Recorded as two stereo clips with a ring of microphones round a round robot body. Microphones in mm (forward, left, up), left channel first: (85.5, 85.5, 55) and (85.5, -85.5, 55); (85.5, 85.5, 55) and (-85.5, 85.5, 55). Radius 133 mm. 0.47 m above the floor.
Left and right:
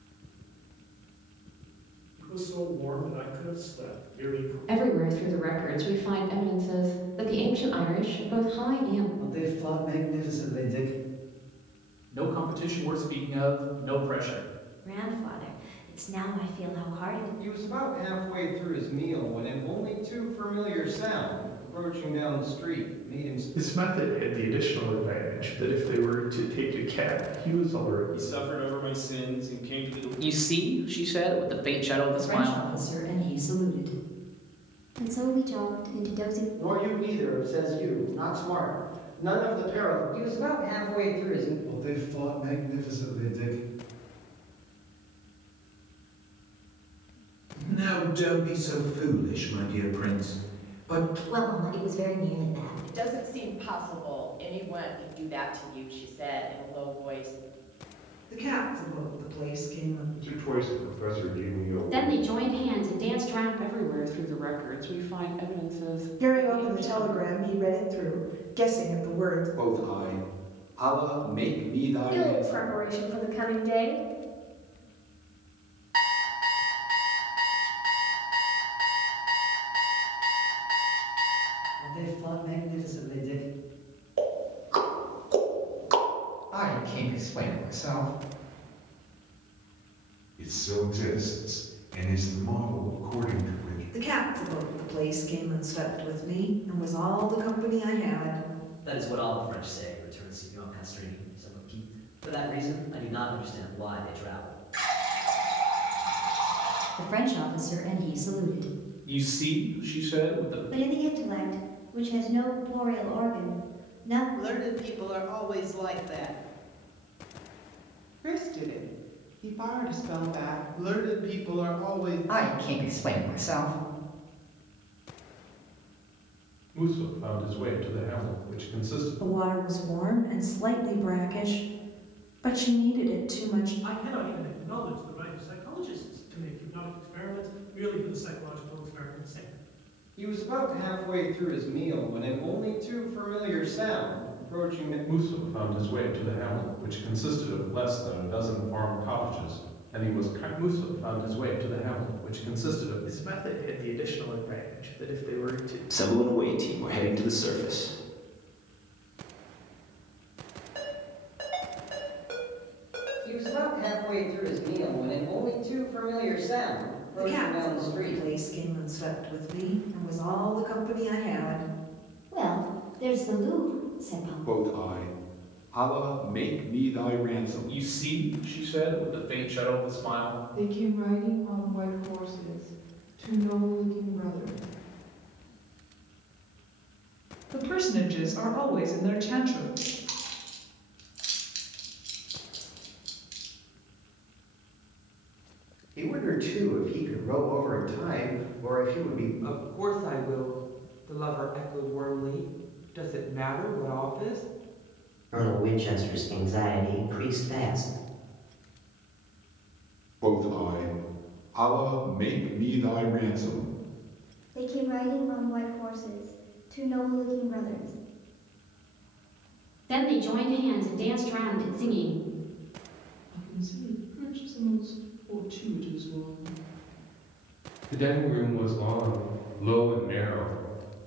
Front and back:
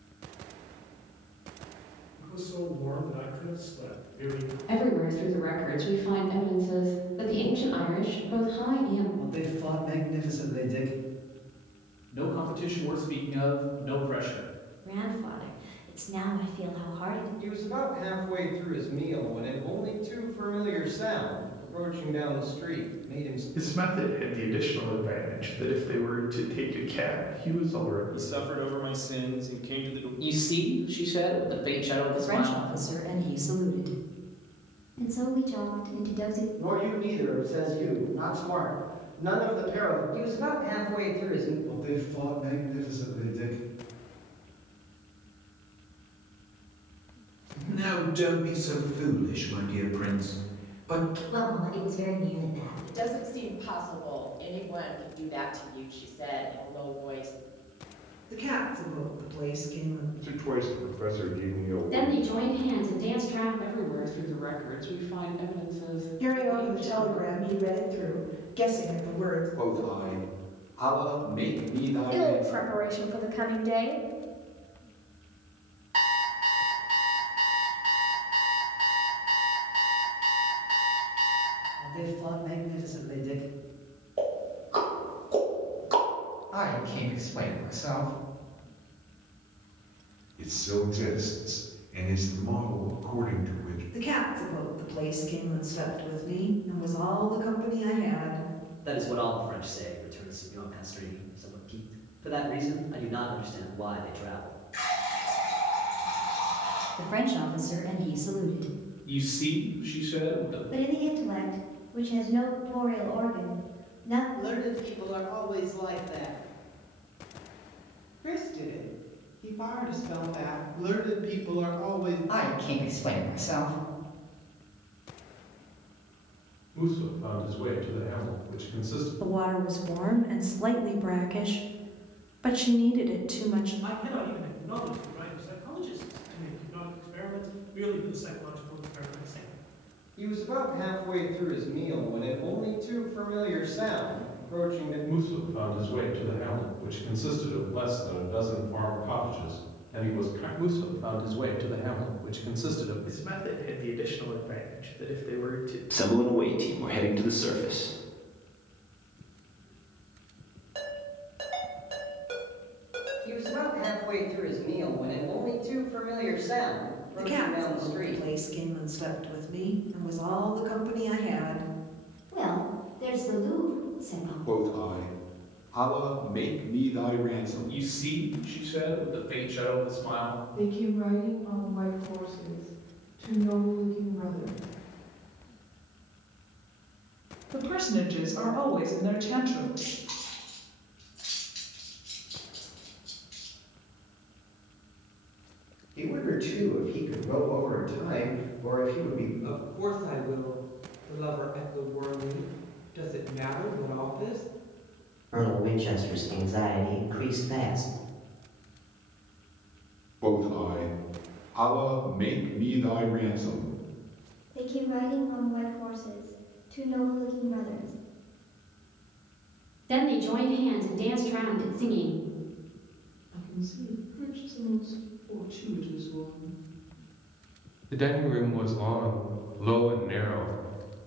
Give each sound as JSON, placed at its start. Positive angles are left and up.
{"t": 2.2, "sound": "a man speaking", "azimuth_deg": -65, "distance_m": 1.7}
{"t": 4.7, "sound": "a woman speaking", "azimuth_deg": -10, "distance_m": 1.4}
{"t": 9.2, "sound": "a man speaking", "azimuth_deg": 170, "distance_m": 1.9}
{"t": 12.1, "sound": "a man speaking", "azimuth_deg": -25, "distance_m": 1.4}
{"t": 14.8, "sound": "a woman speaking", "azimuth_deg": -170, "distance_m": 0.8}
{"t": 17.4, "sound": "a man speaking", "azimuth_deg": 165, "distance_m": 2.0}
{"t": 23.6, "sound": "a man speaking", "azimuth_deg": -95, "distance_m": 0.7}
{"t": 28.1, "sound": "a man speaking", "azimuth_deg": 140, "distance_m": 0.7}
{"t": 30.2, "sound": "a man speaking", "azimuth_deg": 5, "distance_m": 0.7}
{"t": 32.1, "sound": "a woman speaking", "azimuth_deg": 120, "distance_m": 0.9}
{"t": 35.0, "sound": "a woman speaking", "azimuth_deg": -50, "distance_m": 0.7}
{"t": 36.6, "sound": "a man speaking", "azimuth_deg": -155, "distance_m": 1.2}
{"t": 40.1, "sound": "a man speaking", "azimuth_deg": 125, "distance_m": 2.0}
{"t": 41.6, "sound": "a man speaking", "azimuth_deg": -65, "distance_m": 1.3}
{"t": 47.5, "sound": "a man speaking", "azimuth_deg": 160, "distance_m": 1.8}
{"t": 51.3, "sound": "a woman speaking", "azimuth_deg": -15, "distance_m": 1.3}
{"t": 52.8, "sound": "a woman speaking", "azimuth_deg": -25, "distance_m": 0.9}
{"t": 58.3, "sound": "a woman speaking", "azimuth_deg": 125, "distance_m": 2.0}
{"t": 60.1, "sound": "a man speaking", "azimuth_deg": 125, "distance_m": 0.8}
{"t": 61.9, "sound": "a woman speaking", "azimuth_deg": -5, "distance_m": 1.6}
{"t": 63.6, "sound": "a woman speaking", "azimuth_deg": -35, "distance_m": 0.8}
{"t": 66.2, "sound": "a woman speaking", "azimuth_deg": -30, "distance_m": 0.9}
{"t": 69.6, "sound": "a man speaking", "azimuth_deg": -50, "distance_m": 1.1}
{"t": 72.1, "sound": "a woman speaking", "azimuth_deg": 135, "distance_m": 0.8}
{"t": 75.9, "sound": "an alarm clock", "azimuth_deg": -130, "distance_m": 0.6}
{"t": 81.8, "sound": "a man speaking", "azimuth_deg": 120, "distance_m": 1.5}
{"t": 84.2, "sound": "ticking", "azimuth_deg": -110, "distance_m": 0.5}
{"t": 86.5, "sound": "a man speaking", "azimuth_deg": 50, "distance_m": 1.2}
{"t": 90.4, "sound": "a man speaking", "azimuth_deg": 170, "distance_m": 1.2}
{"t": 93.9, "sound": "a woman speaking", "azimuth_deg": -20, "distance_m": 1.6}
{"t": 98.8, "sound": "a man speaking", "azimuth_deg": 145, "distance_m": 1.7}
{"t": 104.7, "sound": "a running tap", "azimuth_deg": -25, "distance_m": 1.3}
{"t": 107.0, "sound": "a woman speaking", "azimuth_deg": -130, "distance_m": 0.8}
{"t": 109.1, "sound": "a man speaking", "azimuth_deg": -20, "distance_m": 1.5}
{"t": 110.7, "sound": "a woman speaking", "azimuth_deg": -70, "distance_m": 1.6}
{"t": 114.3, "sound": "a man speaking", "azimuth_deg": -5, "distance_m": 0.8}
{"t": 118.2, "sound": "a woman speaking", "azimuth_deg": -40, "distance_m": 0.9}
{"t": 120.8, "sound": "a man speaking", "azimuth_deg": 180, "distance_m": 0.9}
{"t": 122.3, "sound": "a man speaking", "azimuth_deg": 20, "distance_m": 1.0}
{"t": 126.7, "sound": "a man speaking", "azimuth_deg": -25, "distance_m": 1.3}
{"t": 129.2, "sound": "a woman speaking", "azimuth_deg": 105, "distance_m": 0.7}
{"t": 133.8, "sound": "a man speaking", "azimuth_deg": 145, "distance_m": 2.0}
{"t": 140.2, "sound": "a man speaking", "azimuth_deg": -130, "distance_m": 1.4}
{"t": 145.1, "sound": "a man speaking", "azimuth_deg": -5, "distance_m": 1.6}
{"t": 150.6, "sound": "a man speaking", "azimuth_deg": 145, "distance_m": 0.8}
{"t": 153.1, "sound": "a man speaking", "azimuth_deg": 50, "distance_m": 0.8}
{"t": 155.9, "sound": "a man speaking", "azimuth_deg": 65, "distance_m": 0.7}
{"t": 160.8, "sound": "a ringtone", "azimuth_deg": -160, "distance_m": 0.8}
{"t": 163.2, "sound": "a man speaking", "azimuth_deg": 120, "distance_m": 1.4}
{"t": 167.2, "sound": "a woman speaking", "azimuth_deg": 155, "distance_m": 0.8}
{"t": 172.3, "sound": "a woman speaking", "azimuth_deg": -45, "distance_m": 1.8}
{"t": 174.5, "sound": "a man speaking", "azimuth_deg": 25, "distance_m": 0.7}
{"t": 177.7, "sound": "a man speaking", "azimuth_deg": -45, "distance_m": 2.0}
{"t": 180.6, "sound": "a woman speaking", "azimuth_deg": -75, "distance_m": 1.6}
{"t": 187.5, "sound": "a woman speaking", "azimuth_deg": -170, "distance_m": 0.9}
{"t": 189.8, "sound": "chewing", "azimuth_deg": -90, "distance_m": 0.7}
{"t": 196.0, "sound": "a man speaking", "azimuth_deg": -15, "distance_m": 1.4}
{"t": 199.4, "sound": "a woman speaking", "azimuth_deg": 15, "distance_m": 1.2}
{"t": 205.3, "sound": "a man speaking", "azimuth_deg": -130, "distance_m": 1.3}
{"t": 210.2, "sound": "a man speaking", "azimuth_deg": -115, "distance_m": 0.8}
{"t": 214.6, "sound": "a woman speaking", "azimuth_deg": 25, "distance_m": 1.1}
{"t": 219.9, "sound": "a woman speaking", "azimuth_deg": -170, "distance_m": 1.5}
{"t": 223.3, "sound": "a woman speaking", "azimuth_deg": -40, "distance_m": 1.3}
{"t": 227.9, "sound": "a man speaking", "azimuth_deg": 85, "distance_m": 1.0}